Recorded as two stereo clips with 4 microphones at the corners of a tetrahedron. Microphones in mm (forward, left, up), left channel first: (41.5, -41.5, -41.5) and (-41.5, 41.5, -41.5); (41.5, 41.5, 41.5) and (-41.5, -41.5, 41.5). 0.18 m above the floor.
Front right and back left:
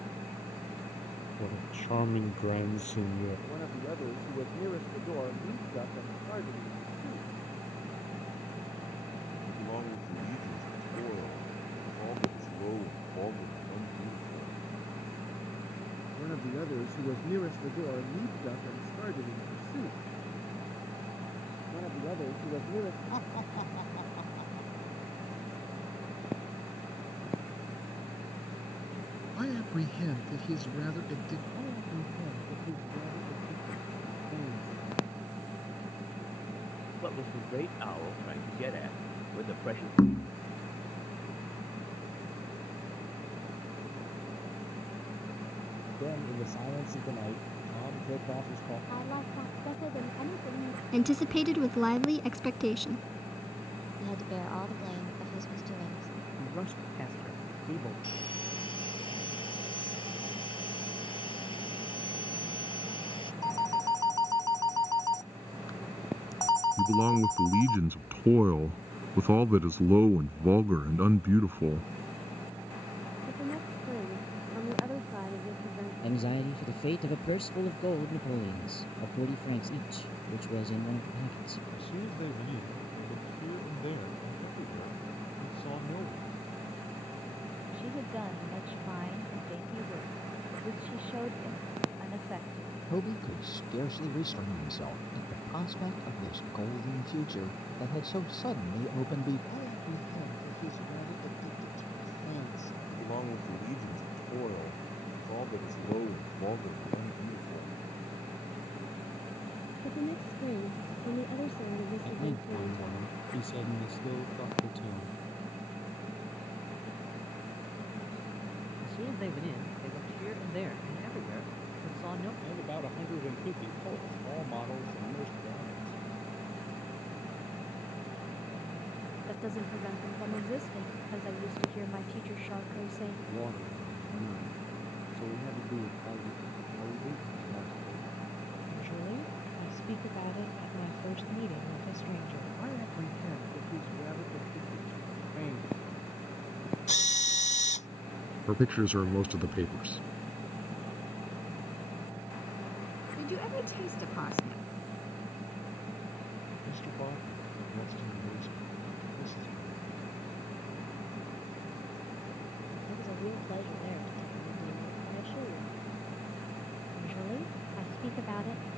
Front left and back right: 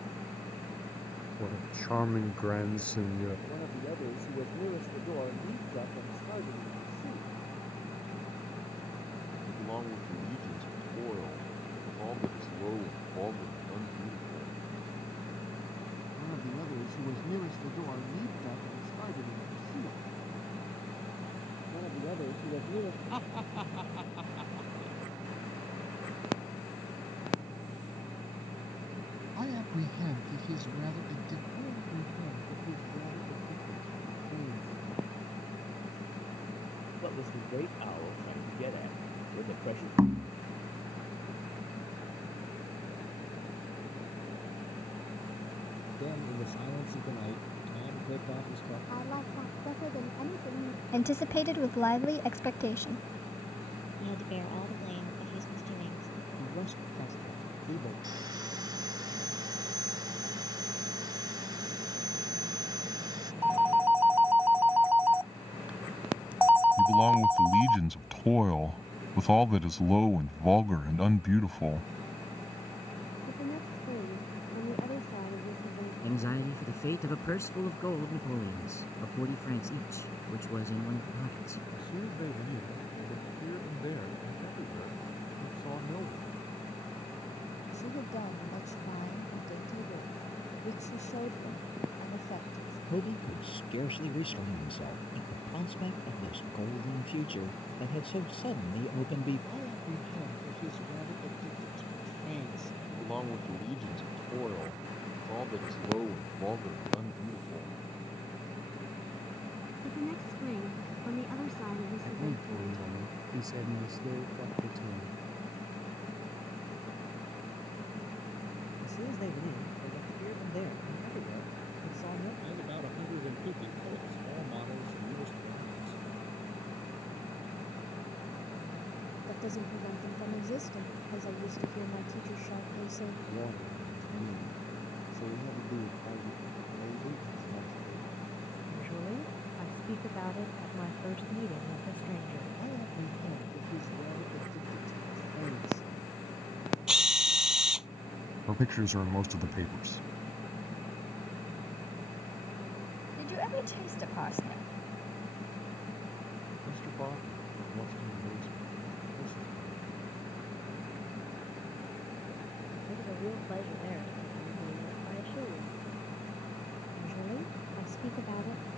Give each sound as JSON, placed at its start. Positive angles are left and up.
{"t": 1.4, "sound": "a man speaking", "azimuth_deg": -35}
{"t": 3.5, "sound": "a man speaking", "azimuth_deg": 15}
{"t": 9.5, "sound": "a man speaking", "azimuth_deg": -35}
{"t": 16.2, "sound": "a man speaking", "azimuth_deg": 10}
{"t": 21.7, "sound": "a man speaking", "azimuth_deg": 25}
{"t": 23.1, "sound": "laughter", "azimuth_deg": -45}
{"t": 29.4, "sound": "a man speaking", "azimuth_deg": -130}
{"t": 31.5, "sound": "a man speaking", "azimuth_deg": 65}
{"t": 37.0, "sound": "a man speaking", "azimuth_deg": 30}
{"t": 40.0, "sound": "knocking", "azimuth_deg": -85}
{"t": 46.0, "sound": "a man speaking", "azimuth_deg": 20}
{"t": 48.9, "sound": "a woman speaking", "azimuth_deg": 0}
{"t": 50.9, "sound": "a woman speaking", "azimuth_deg": 45}
{"t": 54.0, "sound": "a woman speaking", "azimuth_deg": 40}
{"t": 56.4, "sound": "a man speaking", "azimuth_deg": 35}
{"t": 58.0, "sound": "sawing", "azimuth_deg": -85}
{"t": 63.4, "sound": "a phone ringing", "azimuth_deg": -65}
{"t": 66.8, "sound": "a man speaking", "azimuth_deg": 140}
{"t": 73.3, "sound": "a woman speaking", "azimuth_deg": 55}
{"t": 76.0, "sound": "a man speaking", "azimuth_deg": -15}
{"t": 81.7, "sound": "a man speaking", "azimuth_deg": -5}
{"t": 87.7, "sound": "a woman speaking", "azimuth_deg": 55}
{"t": 92.9, "sound": "a man speaking", "azimuth_deg": 10}
{"t": 99.5, "sound": "a man speaking", "azimuth_deg": -40}
{"t": 102.9, "sound": "a man speaking", "azimuth_deg": -40}
{"t": 109.8, "sound": "a woman speaking", "azimuth_deg": -40}
{"t": 112.0, "sound": "a man speaking", "azimuth_deg": -80}
{"t": 118.8, "sound": "a man speaking", "azimuth_deg": 45}
{"t": 122.4, "sound": "a man speaking", "azimuth_deg": -125}
{"t": 129.3, "sound": "a woman speaking", "azimuth_deg": 45}
{"t": 133.3, "sound": "a man speaking", "azimuth_deg": 45}
{"t": 138.7, "sound": "a woman speaking", "azimuth_deg": -30}
{"t": 142.6, "sound": "a man speaking", "azimuth_deg": 30}
{"t": 146.9, "sound": "a drill", "azimuth_deg": -50}
{"t": 148.5, "sound": "a man speaking", "azimuth_deg": -160}
{"t": 153.2, "sound": "a woman speaking", "azimuth_deg": 0}
{"t": 156.7, "sound": "a man speaking", "azimuth_deg": -35}
{"t": 162.9, "sound": "a woman speaking", "azimuth_deg": -35}
{"t": 166.9, "sound": "a woman speaking", "azimuth_deg": 35}